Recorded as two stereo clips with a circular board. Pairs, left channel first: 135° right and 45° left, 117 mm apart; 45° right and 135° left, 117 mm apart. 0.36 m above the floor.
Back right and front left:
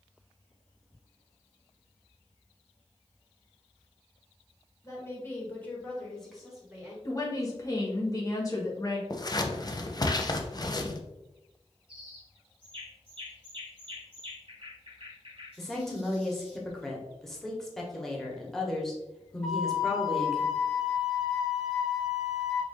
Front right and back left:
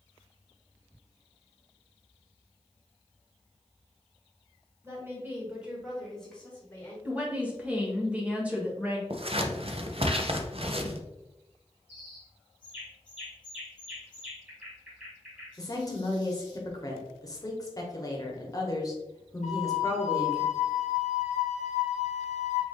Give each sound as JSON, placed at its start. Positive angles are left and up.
{"t": 4.8, "sound": "a woman speaking", "azimuth_deg": -175, "distance_m": 1.4}
{"t": 7.0, "sound": "a woman speaking", "azimuth_deg": -155, "distance_m": 1.1}
{"t": 9.1, "sound": "scissors", "azimuth_deg": 170, "distance_m": 0.5}
{"t": 11.9, "sound": "a bird", "azimuth_deg": 60, "distance_m": 1.8}
{"t": 15.6, "sound": "a woman speaking", "azimuth_deg": -50, "distance_m": 0.9}
{"t": 19.4, "sound": "a flute", "azimuth_deg": -50, "distance_m": 0.8}